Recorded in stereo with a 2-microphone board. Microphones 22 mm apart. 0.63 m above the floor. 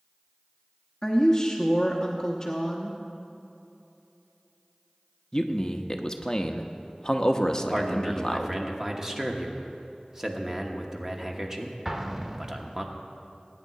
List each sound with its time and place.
1.0 s a woman speaking: 20° left (ahead or behind), 1.0 m
5.3 s a man speaking: 25° left (ahead or behind), 0.7 m
7.7 s a man speaking: 25° right (ahead or behind), 1.2 m
11.8 s an explosion: 20° right (ahead or behind), 0.7 m